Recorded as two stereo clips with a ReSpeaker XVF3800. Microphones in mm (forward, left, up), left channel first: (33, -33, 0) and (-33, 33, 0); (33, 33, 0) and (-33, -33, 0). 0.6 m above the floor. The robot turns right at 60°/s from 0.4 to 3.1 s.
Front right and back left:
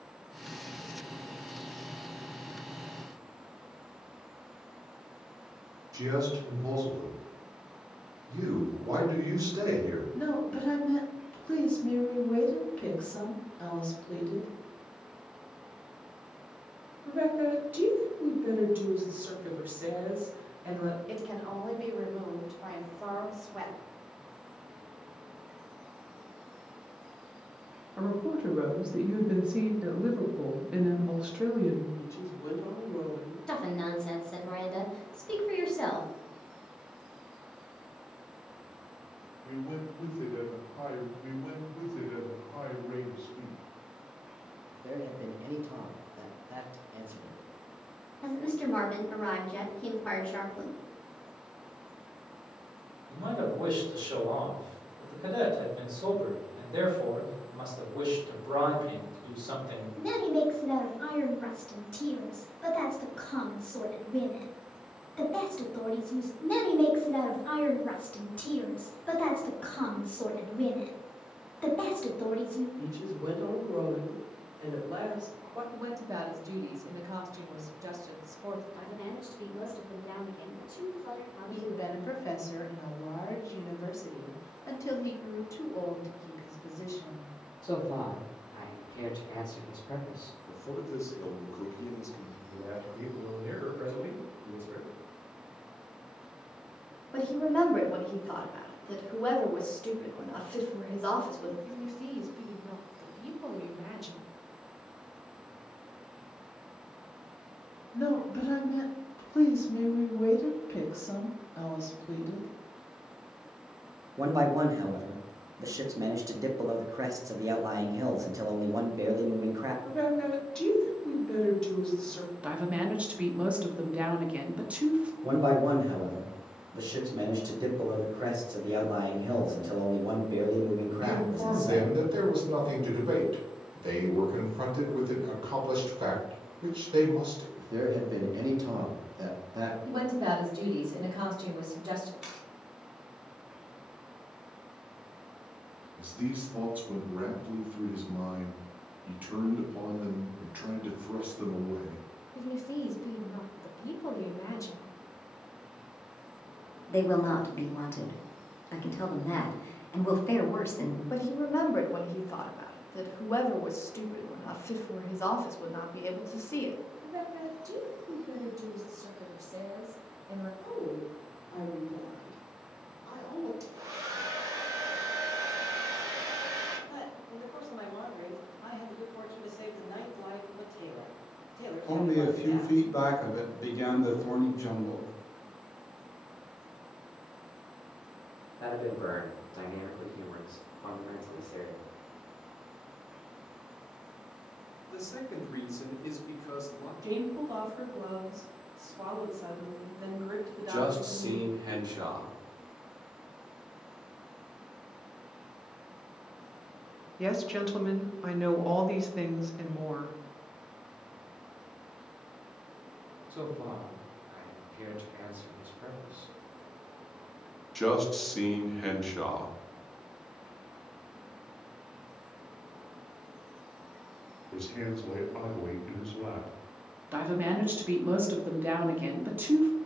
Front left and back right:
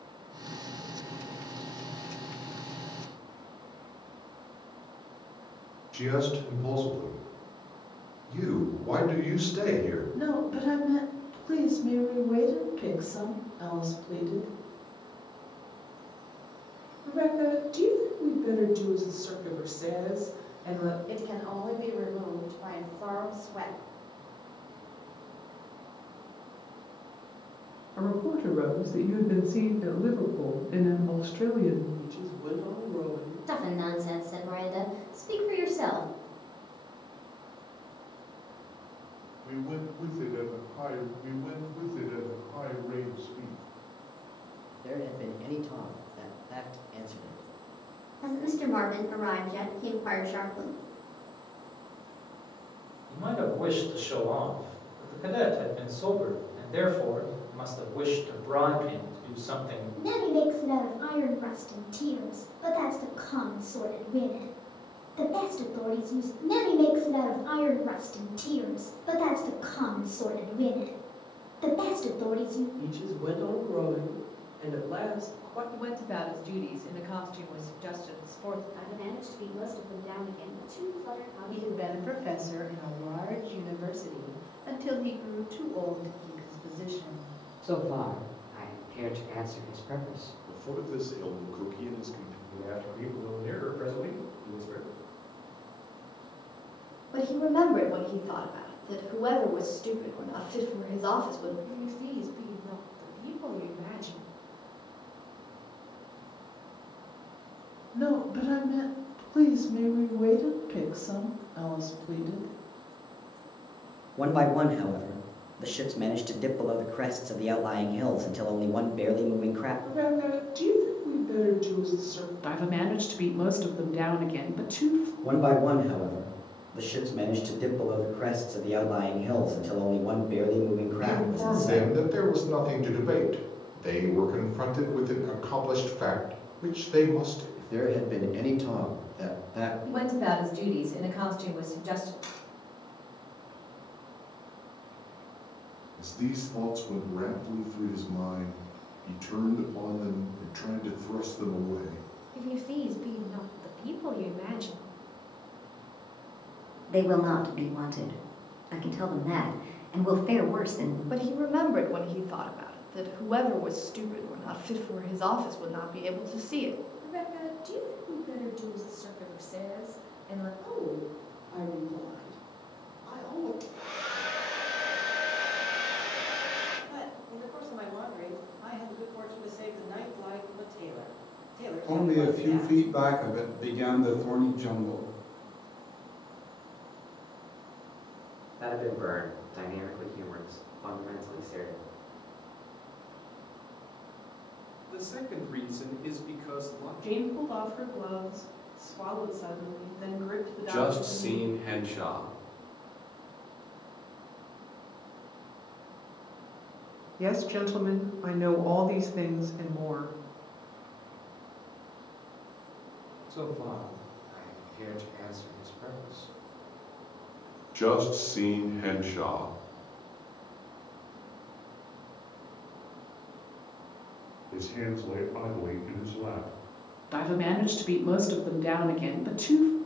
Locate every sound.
5.9 s a man speaking: 135° left, 1.2 m
10.1 s a woman speaking: straight ahead, 1.1 m
17.1 s a woman speaking: 160° right, 1.4 m
21.1 s a woman speaking: 135° right, 1.3 m
28.0 s a woman speaking: 75° left, 0.7 m
31.9 s a woman speaking: 95° right, 1.0 m
33.5 s a woman speaking: 120° right, 0.8 m
39.4 s a man speaking: 100° right, 1.8 m
41.2 s a man speaking: 120° right, 1.4 m
44.7 s a man speaking: 165° left, 0.6 m
48.2 s a woman speaking: 20° left, 1.1 m
53.1 s a man speaking: 155° left, 1.7 m
60.0 s a woman speaking: 45° left, 1.4 m
66.4 s a woman speaking: 30° left, 1.1 m
72.8 s a woman speaking: straight behind, 1.8 m
75.7 s a woman speaking: 110° left, 0.7 m
78.7 s a woman speaking: 75° right, 1.7 m
81.5 s a woman speaking: 80° right, 0.8 m
87.6 s a man speaking: 65° right, 2.0 m
90.5 s a man speaking: 30° right, 0.6 m
92.5 s a man speaking: 100° left, 1.2 m
97.1 s a woman speaking: 30° left, 0.9 m
101.7 s a woman speaking: 135° right, 0.8 m
107.9 s a woman speaking: 10° right, 0.6 m
114.2 s a man speaking: 140° left, 0.6 m
119.8 s a woman speaking: 120° right, 1.4 m
122.4 s a woman speaking: 85° left, 0.5 m
125.2 s a man speaking: 135° left, 1.4 m
131.0 s a man speaking: 145° left, 1.9 m
137.6 s a man speaking: 140° left, 0.8 m
139.8 s a woman speaking: 165° left, 1.5 m
142.2 s a camera shutter: 50° left, 1.3 m
146.0 s a man speaking: 70° left, 1.4 m
152.3 s a woman speaking: 60° right, 0.7 m
156.9 s a woman speaking: 85° right, 0.8 m
161.1 s a woman speaking: 65° right, 0.6 m
167.0 s a woman speaking: 140° left, 0.7 m
170.6 s a woman speaking: 55° right, 1.6 m
173.6 s a hair dryer: 130° left, 0.8 m
176.9 s a man speaking: 90° right, 1.3 m
181.9 s a man speaking: straight ahead, 0.9 m
188.6 s a man speaking: 70° right, 1.5 m
194.9 s a man speaking: 15° right, 0.8 m
197.0 s a woman speaking: 95° left, 1.1 m
200.7 s a man speaking: 150° left, 1.1 m
207.2 s a woman speaking: 135° right, 0.6 m
213.3 s a man speaking: 155° right, 0.8 m
217.8 s a man speaking: 40° left, 0.6 m
224.5 s a man speaking: 35° left, 1.1 m
227.1 s a woman speaking: 90° left, 0.7 m